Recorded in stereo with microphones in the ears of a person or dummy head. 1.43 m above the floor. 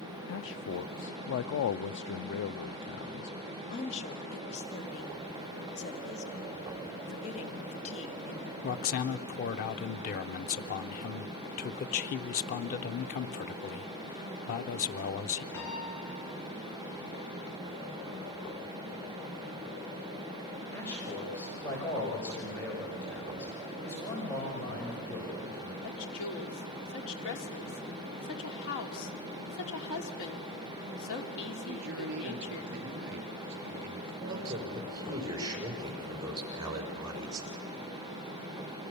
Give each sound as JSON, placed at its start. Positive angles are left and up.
{"t": 0.3, "sound": "a man speaking", "side_deg": 60, "distance_m": 0.5}
{"t": 3.7, "sound": "a woman speaking", "side_deg": 40, "distance_m": 2.5}
{"t": 8.6, "sound": "a man speaking", "side_deg": 45, "distance_m": 0.8}
{"t": 15.5, "sound": "a piano", "side_deg": 65, "distance_m": 8.5}
{"t": 20.7, "sound": "a man speaking", "side_deg": 20, "distance_m": 7.5}
{"t": 25.8, "sound": "a woman speaking", "side_deg": 70, "distance_m": 3.5}
{"t": 31.6, "sound": "a man speaking", "side_deg": -50, "distance_m": 3.5}
{"t": 34.3, "sound": "a man speaking", "side_deg": -20, "distance_m": 6.0}